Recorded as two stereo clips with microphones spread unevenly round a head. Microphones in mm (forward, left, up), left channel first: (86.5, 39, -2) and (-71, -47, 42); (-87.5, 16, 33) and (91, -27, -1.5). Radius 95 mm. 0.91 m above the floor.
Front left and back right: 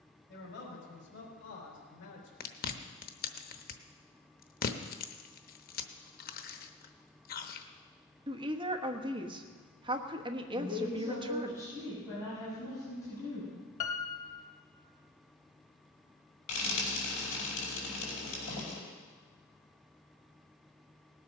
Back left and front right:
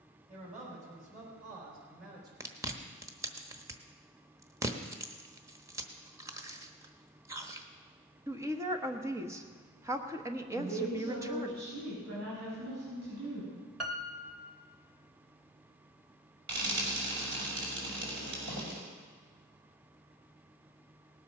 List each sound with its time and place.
0.3 s a man speaking: 40° left, 4 m; by 2.3 s 25° left, 4.5 m
2.4 s chewing: 60° left, 1.0 m
8.3 s a woman speaking: 85° right, 1.2 m
10.5 s a woman speaking: 45° right, 6 m
13.8 s a piano: 85° left, 0.9 m
16.5 s frying: 15° left, 5.5 m